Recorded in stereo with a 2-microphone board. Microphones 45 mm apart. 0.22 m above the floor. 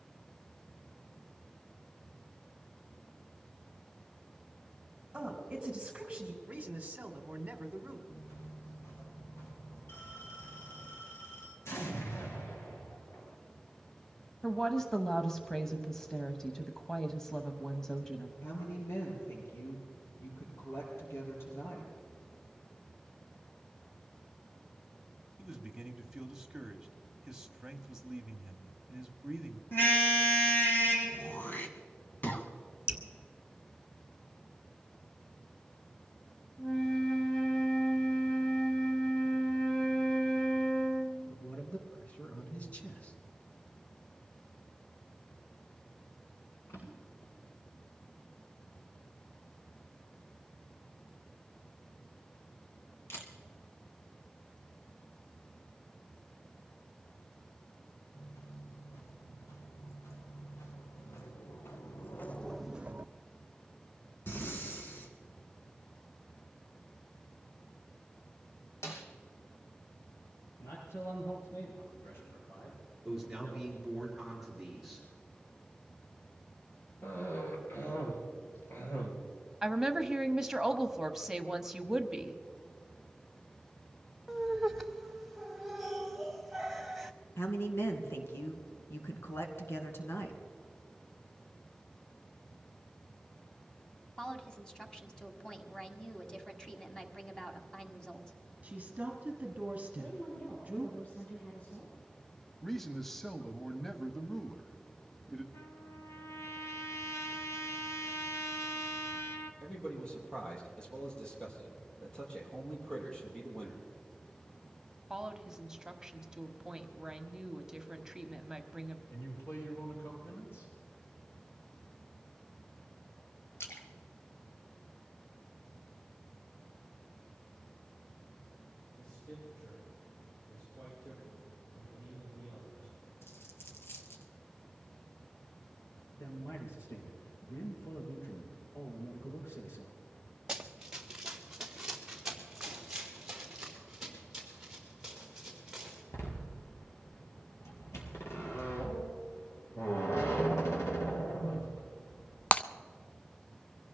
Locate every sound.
5.1 s a woman speaking: 20° right (ahead or behind), 5.5 m
6.5 s a man speaking: 30° right (ahead or behind), 1.3 m
8.1 s footsteps: 70° left (ahead or behind), 7.5 m; by 10.9 s 60° left (ahead or behind), 5 m
9.9 s a phone ringing: 65° left (ahead or behind), 4 m
11.7 s an explosion: 70° left (ahead or behind), 3 m
14.4 s a woman speaking: 10° left (ahead or behind), 1.0 m
18.4 s a woman speaking: 65° left (ahead or behind), 5 m
25.4 s a man speaking: 15° right (ahead or behind), 1.0 m
29.7 s a car horn: 50° left (ahead or behind), 4.5 m
31.1 s throat clearing: 40° left (ahead or behind), 1.5 m
32.9 s dripping: 25° right (ahead or behind), 1.6 m
36.6 s a flute: 15° left (ahead or behind), 1.4 m
41.3 s a man speaking: 30° left (ahead or behind), 2.5 m
46.7 s a drawer: 80° left, 8 m
53.1 s a camera shutter: 60° left (ahead or behind), 2.5 m
58.1 s footsteps: 85° left, 5.5 m; by 63.1 s 45° right (ahead or behind), 0.9 m
64.3 s breathing: 50° left (ahead or behind), 2.5 m
68.8 s a snare drum: 70° left (ahead or behind), 2.5 m
70.6 s a man speaking: 75° left (ahead or behind), 5.5 m
73.0 s a man speaking: 5° right (ahead or behind), 4.5 m
77.0 s a cough: 55° left (ahead or behind), 6 m
79.6 s a woman speaking: 10° right (ahead or behind), 1.0 m
84.3 s laughter: centre (ahead or behind), 0.9 m
87.4 s a woman speaking: 60° left (ahead or behind), 2 m
94.2 s a woman speaking: 15° left (ahead or behind), 1.7 m
98.6 s a woman speaking: 35° right (ahead or behind), 2 m
99.9 s a woman speaking: 35° left (ahead or behind), 6 m
102.6 s a man speaking: 5° left (ahead or behind), 1.1 m
105.5 s a trumpet: 85° left, 1.2 m
109.6 s a man speaking: 20° left (ahead or behind), 5 m
115.1 s a woman speaking: 15° right (ahead or behind), 1.1 m
119.1 s a man speaking: 60° left (ahead or behind), 6 m
123.6 s a splash: 60° left (ahead or behind), 1.7 m
129.0 s a man speaking: 20° left (ahead or behind), 6 m
133.2 s a dropped coin: 55° left (ahead or behind), 1.5 m
136.2 s a man speaking: 70° left (ahead or behind), 5 m
140.5 s running footsteps: 20° right (ahead or behind), 1.2 m; by 146.0 s 10° right (ahead or behind), 8.5 m
146.1 s a door slam: 75° left (ahead or behind), 3.5 m
152.5 s breaking glass: 30° left (ahead or behind), 0.5 m